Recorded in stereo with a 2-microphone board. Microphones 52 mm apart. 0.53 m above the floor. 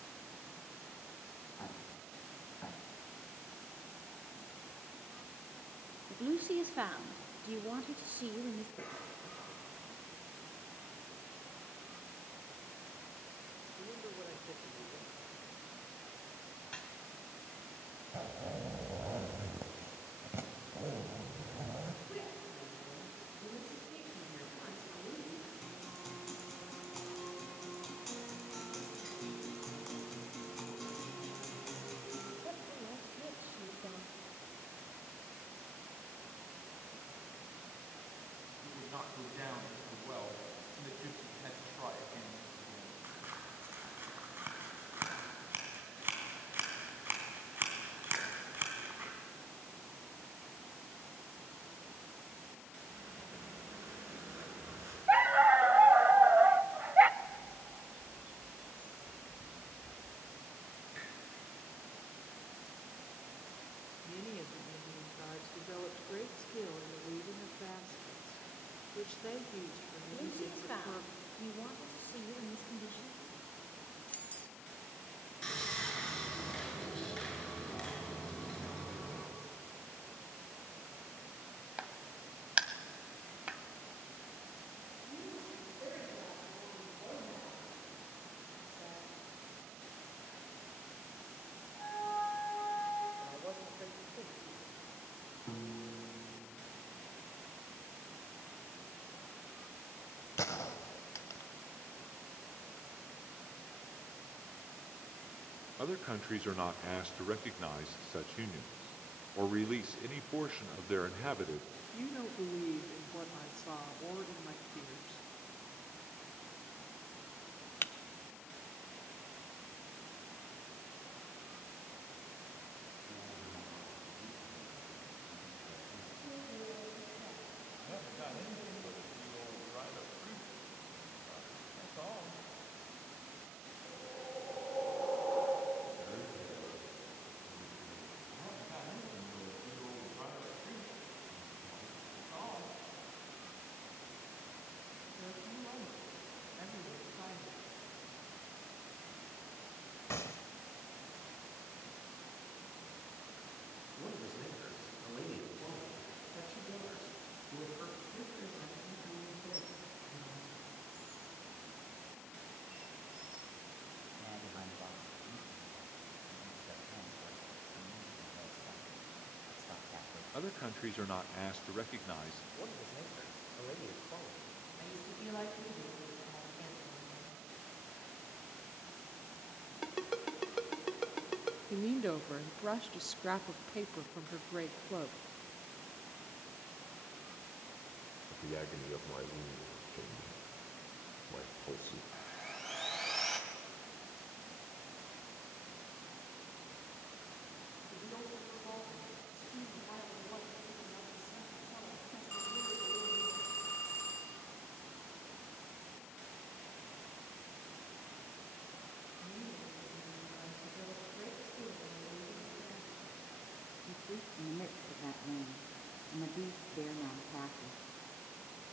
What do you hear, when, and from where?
1.6 s an explosion: 45° left (ahead or behind), 0.7 m
6.1 s a woman speaking: 35° right (ahead or behind), 0.9 m
8.8 s a cough: 25° left (ahead or behind), 9 m
13.8 s a man speaking: 40° right (ahead or behind), 1.5 m
16.6 s dripping: 15° left (ahead or behind), 1.9 m
18.1 s a zipper: 60° right (ahead or behind), 1.5 m
22.0 s a woman speaking: 10° left (ahead or behind), 8 m
25.6 s a guitar: centre (ahead or behind), 4 m
32.4 s a woman speaking: 40° right (ahead or behind), 2 m
38.6 s a man speaking: 45° right (ahead or behind), 3.5 m
43.0 s scissors: 50° right (ahead or behind), 3.5 m
52.9 s breathing: 80° right, 7.5 m
55.1 s a dog barking: 30° right (ahead or behind), 0.5 m
57.2 s a bird: 35° right (ahead or behind), 4 m
60.9 s a hiss: 15° right (ahead or behind), 4 m
64.0 s a woman speaking: 20° left (ahead or behind), 1.5 m
70.0 s a woman speaking: 40° left (ahead or behind), 2.5 m
74.1 s keys jangling: 30° left (ahead or behind), 0.5 m
75.4 s sawing: 10° left (ahead or behind), 6 m
81.8 s a crack: 20° right (ahead or behind), 1.1 m
85.1 s a woman speaking: 60° right (ahead or behind), 10 m
91.8 s a flute: 35° left (ahead or behind), 5.5 m
93.2 s a man speaking: 30° right (ahead or behind), 1.9 m
95.5 s a piano: 85° left, 2.5 m
100.4 s a gunshot: 80° left, 0.7 m
105.8 s a man speaking: 20° right (ahead or behind), 0.8 m
111.9 s a woman speaking: 15° left (ahead or behind), 1.3 m
117.8 s breaking glass: 50° left (ahead or behind), 0.6 m
123.0 s a man speaking: 80° right, 7 m
126.2 s a woman speaking: 70° right (ahead or behind), 4 m
127.8 s a man speaking: centre (ahead or behind), 3 m
133.8 s a whoosh: 30° right (ahead or behind), 8.5 m
136.0 s a man speaking: 75° right (ahead or behind), 8 m
138.3 s a man speaking: 20° right (ahead or behind), 4.5 m
145.2 s a woman speaking: 30° right (ahead or behind), 3.5 m
150.1 s a gunshot: 65° left (ahead or behind), 0.6 m
154.0 s a man speaking: 15° right (ahead or behind), 5.5 m
158.1 s a man speaking: 5° left (ahead or behind), 7 m
159.5 s a squeak: 20° right (ahead or behind), 2.5 m
164.2 s a man speaking: 70° right (ahead or behind), 2.5 m
170.3 s a man speaking: 20° left (ahead or behind), 0.6 m
172.6 s a man speaking: 50° left (ahead or behind), 1.9 m
174.8 s a woman speaking: 25° left (ahead or behind), 4 m
179.8 s a ringtone: 5° right (ahead or behind), 1.0 m
181.7 s a woman speaking: 5° right (ahead or behind), 0.6 m
188.3 s a man speaking: 40° left (ahead or behind), 1.4 m
192.1 s sawing: 5° left (ahead or behind), 2.5 m
197.9 s a woman speaking: 65° left (ahead or behind), 3.5 m
202.3 s a phone ringing: 60° left (ahead or behind), 1.2 m
209.2 s a woman speaking: 25° right (ahead or behind), 8 m
213.9 s a woman speaking: 35° left (ahead or behind), 1.0 m